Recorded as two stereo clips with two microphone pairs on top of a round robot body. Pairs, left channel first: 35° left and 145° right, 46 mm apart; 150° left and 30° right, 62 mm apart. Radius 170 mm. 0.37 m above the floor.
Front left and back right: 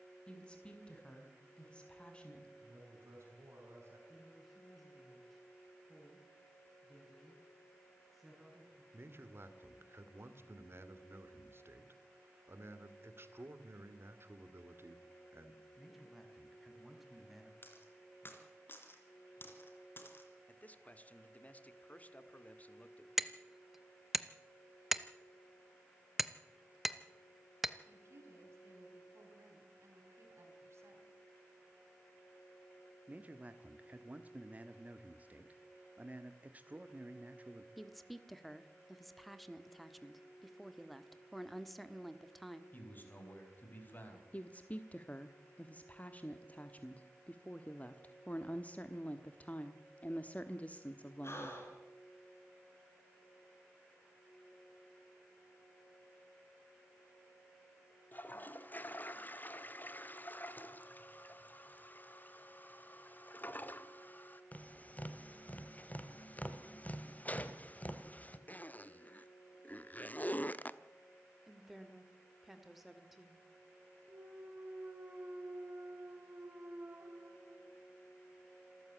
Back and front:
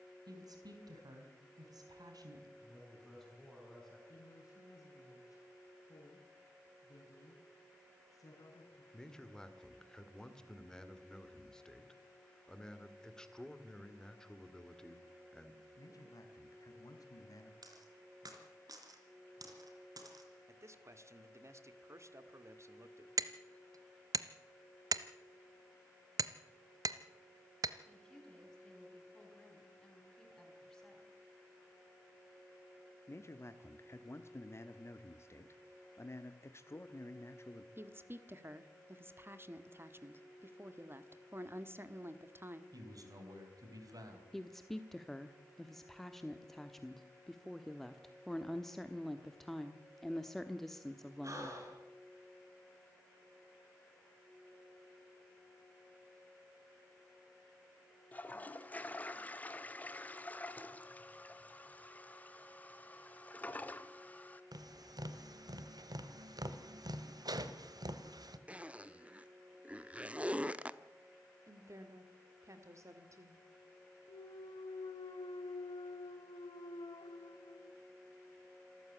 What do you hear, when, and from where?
0.3 s a woman speaking: 30° right, 4.5 m
2.6 s a man speaking: 125° right, 5 m
4.1 s a woman speaking: 125° left, 7 m
8.9 s a man speaking: 130° right, 2.5 m
15.8 s a man speaking: 125° left, 4 m
17.6 s a dropped coin: 5° right, 4 m
20.5 s a man speaking: 5° right, 1.8 m
23.2 s hammering: 60° right, 0.7 m
27.9 s a woman speaking: 125° right, 5.5 m
33.1 s a man speaking: 170° left, 1.2 m
37.8 s a woman speaking: 45° right, 1.7 m
42.7 s a man speaking: 10° right, 5 m
44.3 s a woman speaking: 70° left, 1.4 m
51.2 s breathing: 10° left, 5 m
58.1 s a toilet flushing: 85° left, 0.9 m
64.5 s tapping: 20° right, 1.5 m
68.5 s a zipper: 30° left, 1.1 m
71.5 s a woman speaking: 55° right, 1.7 m
74.1 s a clunk: 160° left, 0.9 m